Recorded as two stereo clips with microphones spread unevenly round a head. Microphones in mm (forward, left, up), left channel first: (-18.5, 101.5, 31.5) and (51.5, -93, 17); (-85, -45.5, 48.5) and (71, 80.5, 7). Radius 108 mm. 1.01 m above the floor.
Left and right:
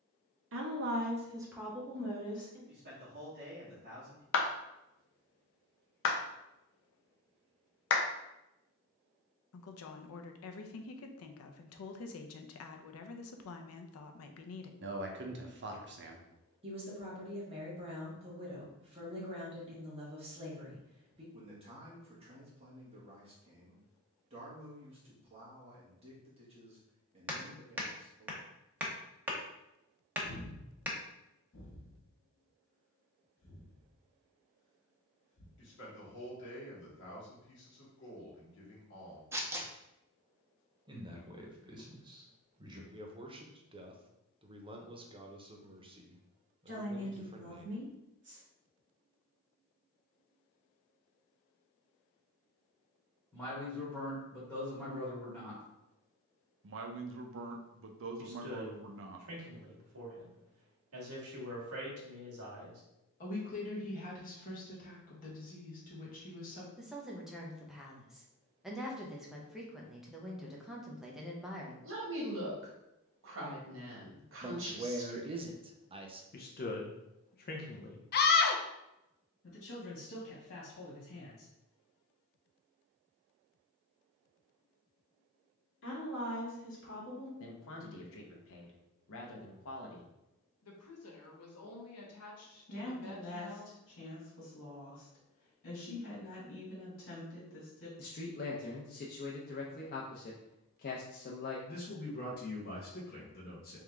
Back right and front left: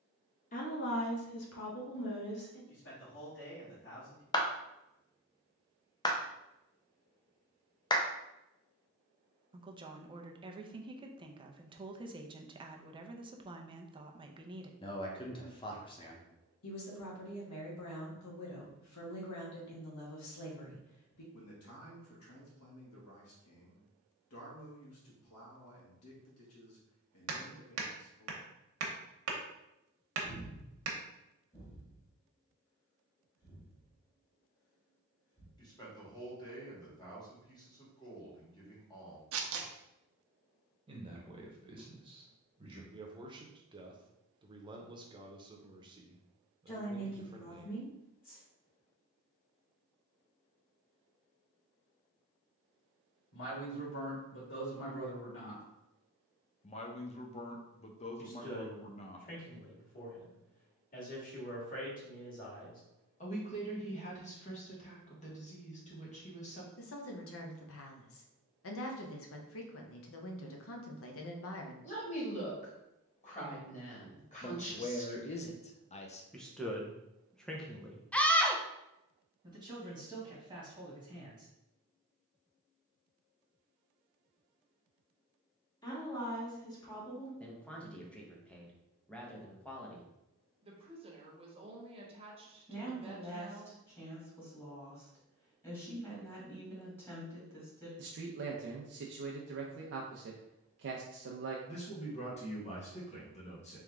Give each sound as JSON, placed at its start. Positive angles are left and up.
{"t": 0.5, "sound": "a woman speaking", "azimuth_deg": -85, "distance_m": 1.0}
{"t": 2.7, "sound": "a man speaking", "azimuth_deg": -105, "distance_m": 1.7}
{"t": 4.3, "sound": "a clap", "azimuth_deg": 145, "distance_m": 0.6}
{"t": 9.5, "sound": "a woman speaking", "azimuth_deg": 100, "distance_m": 0.6}
{"t": 14.8, "sound": "a man speaking", "azimuth_deg": -70, "distance_m": 0.9}
{"t": 16.6, "sound": "a woman speaking", "azimuth_deg": -135, "distance_m": 1.3}
{"t": 21.3, "sound": "a man speaking", "azimuth_deg": -130, "distance_m": 1.7}
{"t": 27.3, "sound": "hammering", "azimuth_deg": 15, "distance_m": 0.9}
{"t": 30.2, "sound": "breathing", "azimuth_deg": 140, "distance_m": 2.0}
{"t": 35.6, "sound": "a man speaking", "azimuth_deg": 145, "distance_m": 1.8}
{"t": 39.3, "sound": "tearing paper", "azimuth_deg": 10, "distance_m": 0.5}
{"t": 40.9, "sound": "a man speaking", "azimuth_deg": -10, "distance_m": 0.9}
{"t": 42.9, "sound": "a man speaking", "azimuth_deg": -15, "distance_m": 0.7}
{"t": 46.7, "sound": "a woman speaking", "azimuth_deg": -90, "distance_m": 1.4}
{"t": 53.3, "sound": "a man speaking", "azimuth_deg": -165, "distance_m": 1.9}
{"t": 56.6, "sound": "a man speaking", "azimuth_deg": -75, "distance_m": 0.7}
{"t": 58.2, "sound": "a man speaking", "azimuth_deg": -85, "distance_m": 1.6}
{"t": 63.2, "sound": "a woman speaking", "azimuth_deg": 160, "distance_m": 1.4}
{"t": 66.8, "sound": "a woman speaking", "azimuth_deg": -155, "distance_m": 0.8}
{"t": 71.8, "sound": "a woman speaking", "azimuth_deg": -80, "distance_m": 1.7}
{"t": 74.4, "sound": "a man speaking", "azimuth_deg": -90, "distance_m": 0.6}
{"t": 76.3, "sound": "a man speaking", "azimuth_deg": 120, "distance_m": 0.7}
{"t": 78.1, "sound": "a scream", "azimuth_deg": 125, "distance_m": 0.6}
{"t": 79.4, "sound": "a man speaking", "azimuth_deg": 110, "distance_m": 1.6}
{"t": 85.8, "sound": "a woman speaking", "azimuth_deg": 145, "distance_m": 1.8}
{"t": 87.4, "sound": "a man speaking", "azimuth_deg": 130, "distance_m": 1.0}
{"t": 90.6, "sound": "a woman speaking", "azimuth_deg": 100, "distance_m": 1.2}
{"t": 92.7, "sound": "a woman speaking", "azimuth_deg": 135, "distance_m": 2.5}
{"t": 98.0, "sound": "a man speaking", "azimuth_deg": 65, "distance_m": 0.6}
{"t": 101.7, "sound": "a man speaking", "azimuth_deg": 155, "distance_m": 1.1}